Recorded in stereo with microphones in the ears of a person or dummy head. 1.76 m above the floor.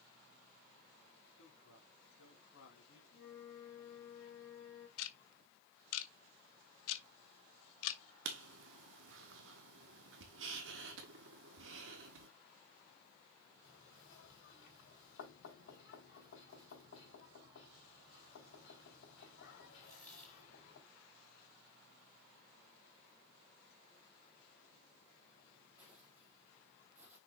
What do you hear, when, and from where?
1.4 s a man speaking: 75° left (ahead or behind), 3.5 m; by 3.0 s 90° left, 3.5 m
3.1 s a flute: 65° left (ahead or behind), 4 m
5.0 s ticking: 80° left, 0.8 m
8.2 s writing: 70° right (ahead or behind), 1.3 m
13.6 s knocking: 80° left, 4 m
19.8 s a dropped coin: 10° left (ahead or behind), 4 m
25.8 s footsteps: 10° right (ahead or behind), 3 m